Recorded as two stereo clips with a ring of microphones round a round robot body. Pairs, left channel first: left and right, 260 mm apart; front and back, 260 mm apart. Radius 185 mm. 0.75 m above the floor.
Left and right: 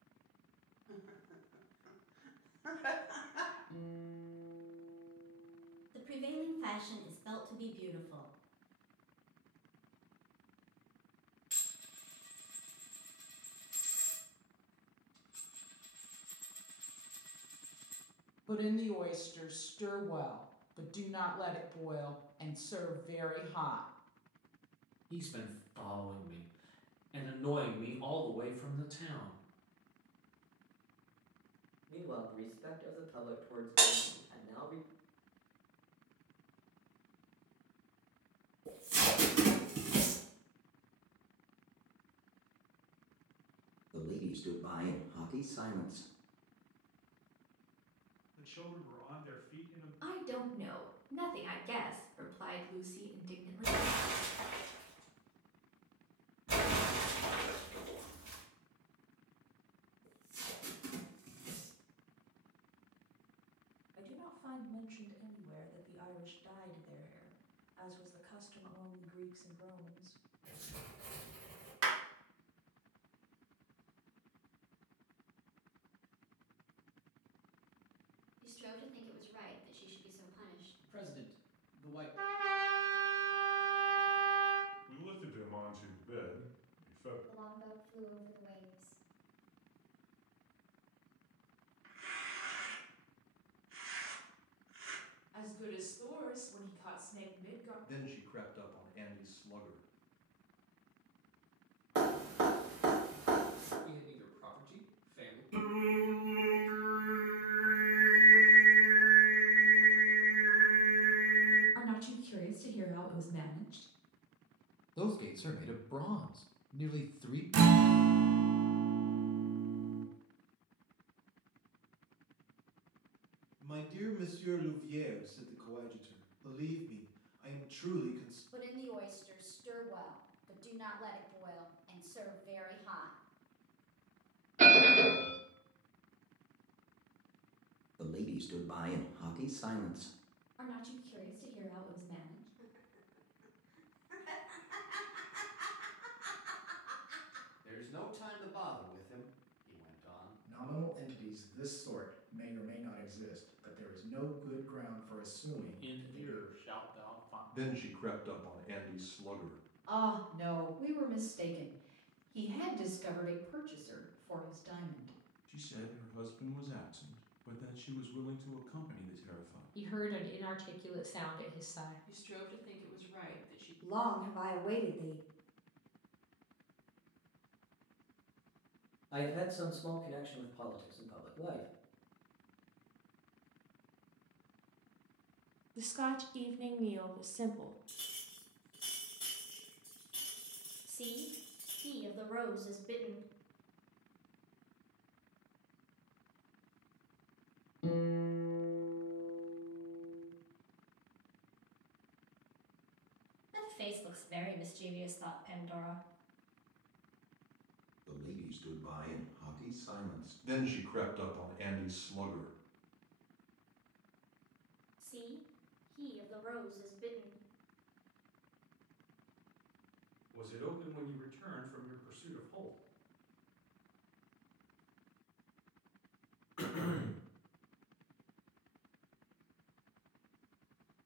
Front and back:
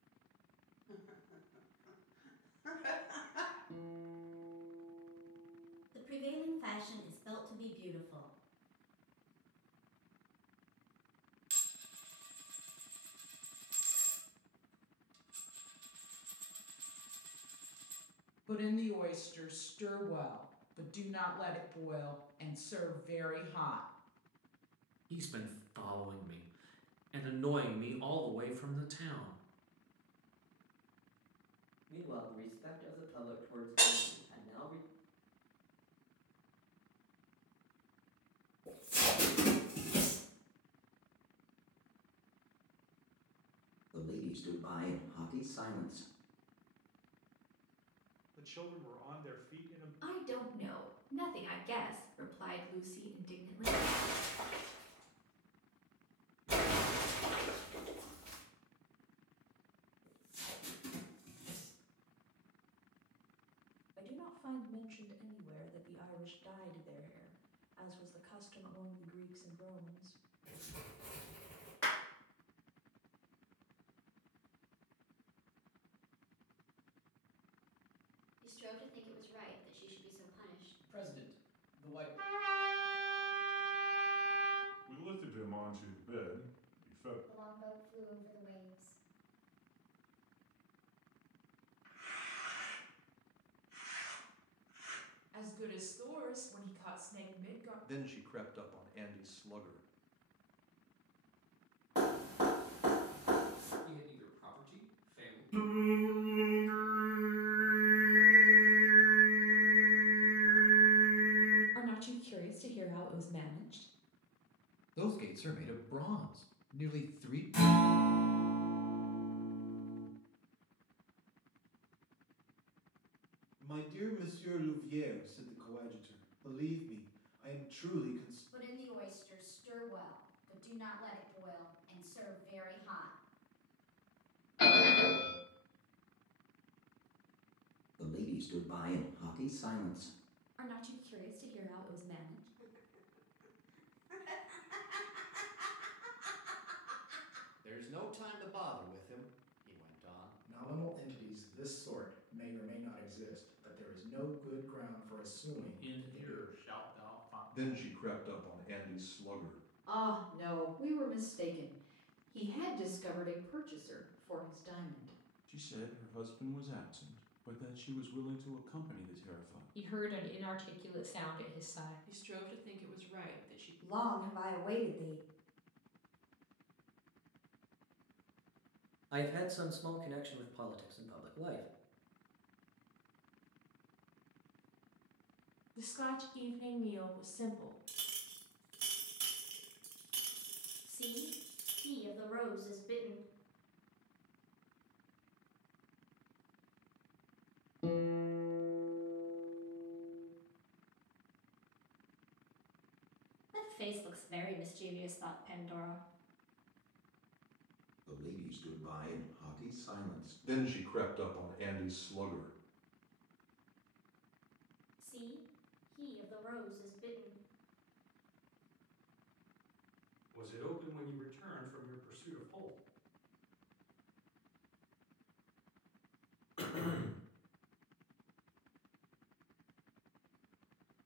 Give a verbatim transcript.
The prevailing fashion is felt to be beautiful. Put in the oysters, stir well, but do not let it boil, and serve very hot. He's been following me and annoying me all the way from the town. Meanwhile, the respect of the public towards me had now re- The lady stood by in haughty silence. The children were on their feet in a... I don't know. Nothing, I guess, replied Lucy indignantly. I do not find mentioned anywhere that the Irish dyed their hair, as was the custom among the Greeks and Romans. You strove to think it was right that she should be so punished. President, the white... We lifted him onto the bed. He fed... The longboat flew over the waves. As good as Thor's when he caught Snake Midgard. Then she crept up on Andy's slugger. He had neither property, family... Curious to hear how it was managed? Those gates are made of bronze. Nearly three... My dear Monsieur Louvière, said the coadjutor, believe me, I am truly cons- Put in the oysters, stir well, but do not let it boil, and serve very hot. The lady stood by in haughty silence. Are not you curious to hear how it was managed? There's no time to bother with him, he went on. Nominal entities of this sort may or may not exist, but there is no good ground for assuming... In here, shout thou fountain. Then she crept up on Andy's slugger. Ah, no, we were mistaken. He had discovered a purchaser for his diamond. She said her husband was absent, but that she was willing to accompany the terrified. He heard an inarticulate sound at his side. He strove to think it was right that she... Long have I awaited thee. I have had some small connection with politics and public life. The Scotch evening meal was simple. See, he of the rose is bitten. That face looks very mischievous, thought Pandora. The lady stood by in haughty silence. Then she crept up on Andy's slugger. See, he of the rose is bitten. Was it open when you returned from your pursuit of Holt?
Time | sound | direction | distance
0.9 | laughter | 75° right | 1.3 m
3.7 | a guitar | 95° left | 0.7 m
5.9 | a woman speaking | 100° right | 1.4 m
11.5 | dishes clattering | straight behind | 0.7 m
18.5 | a woman speaking | 25° left | 0.6 m
25.1 | a man speaking | 160° left | 0.6 m
31.9 | a man speaking | 70° right | 1.4 m
33.8 | breaking glass | 70° right | 0.8 m
38.6 | tape being pulled | 65° right | 1.4 m
43.9 | a man speaking | 105° right | 0.8 m
48.4 | a man speaking | 105° left | 0.9 m
50.0 | a woman speaking | 20° right | 1.1 m
53.6 | an explosion | 130° right | 1.9 m
60.0 | tape being pulled | 65° right | 1.6 m
64.0 | a woman speaking | 90° right | 1.6 m
70.5 | writing | 90° right | 1.4 m
71.8 | a clap | 85° right | 1.5 m
78.4 | a woman speaking | 85° right | 1.8 m
80.8 | a man speaking | 70° left | 1.3 m
82.2 | a trumpet | 45° right | 1.0 m
84.9 | a man speaking | 110° left | 1.4 m
87.3 | a woman speaking | 135° right | 1.9 m
91.8 | tearing paper | 45° right | 0.9 m
95.3 | a woman speaking | 130° left | 0.9 m
97.8 | a man speaking | 90° left | 0.5 m
102.0 | dripping | 105° right | 1.5 m
103.8 | a man speaking | 115° right | 1.7 m
105.5 | singing | 125° right | 1.6 m
111.8 | a woman speaking | 65° left | 0.9 m
115.0 | a man speaking | 25° left | 0.5 m
117.5 | a guitar | 50° right | 0.6 m
123.6 | a man speaking | 90° right | 1.3 m
128.5 | a woman speaking | 15° right | 1.1 m
134.6 | a bell | 25° right | 0.8 m
138.0 | a man speaking | 5° right | 0.8 m
140.6 | a woman speaking | 160° left | 0.7 m
142.6 | laughter | 140° right | 1.7 m
147.6 | a man speaking | 130° left | 0.8 m
150.4 | a man speaking | 115° right | 1.1 m
155.5 | a man speaking | 20° left | 0.9 m
157.5 | a man speaking | 10° left | 0.6 m
159.9 | a woman speaking | 135° right | 1.7 m
165.5 | a man speaking | 70° left | 0.5 m
169.8 | a woman speaking | 35° left | 0.5 m
172.1 | a woman speaking | 130° left | 0.8 m
173.8 | a woman speaking | 45° left | 0.8 m
179.1 | a man speaking | 155° left | 0.6 m
185.8 | a woman speaking | 30° right | 0.6 m
187.9 | a clink | 165° left | 0.5 m
190.9 | a woman speaking | 35° right | 0.9 m
197.8 | a guitar | 80° left | 0.7 m
203.5 | a woman speaking | 70° right | 1.1 m
208.1 | a man speaking | 135° right | 1.4 m
210.4 | a man speaking | 50° right | 1.0 m
215.0 | a woman speaking | 70° right | 1.7 m
220.3 | a man speaking | 120° right | 1.9 m
226.6 | throat clearing | 70° left | 0.8 m